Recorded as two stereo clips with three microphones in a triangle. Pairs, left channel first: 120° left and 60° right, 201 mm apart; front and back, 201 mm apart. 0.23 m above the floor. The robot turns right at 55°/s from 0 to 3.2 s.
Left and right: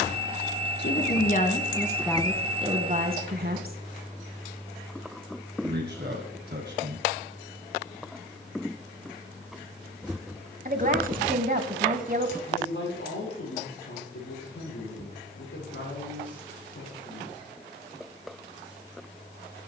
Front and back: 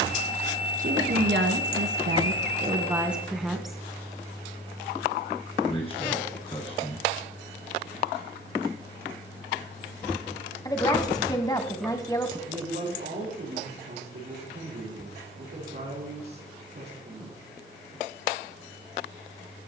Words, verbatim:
Keeping young anesthetic ill advised, perhaps. Reached out, touched him. And the glass is pinned up with nice yellow paper.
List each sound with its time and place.
0.8 s a woman speaking: 135° left, 2.0 m; by 3.8 s 90° right, 2.0 m
5.6 s a man speaking: 55° right, 1.8 m
10.7 s a woman speaking: 65° right, 1.5 m
12.5 s a man speaking: 145° left, 6.5 m